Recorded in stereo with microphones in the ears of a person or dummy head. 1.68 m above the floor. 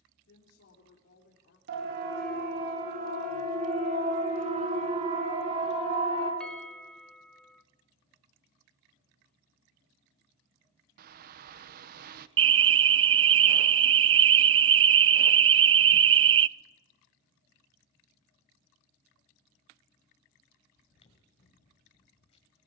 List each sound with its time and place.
0.3 s a woman speaking: 75° left (ahead or behind), 3.5 m
1.7 s a siren: 70° right (ahead or behind), 4 m; by 6.3 s 40° right (ahead or behind), 7 m
6.4 s a bell: centre (ahead or behind), 0.6 m
11.0 s a bird: 65° right (ahead or behind), 1.3 m
12.4 s an alarm: 40° right (ahead or behind), 0.7 m
20.7 s chewing: 35° left (ahead or behind), 3 m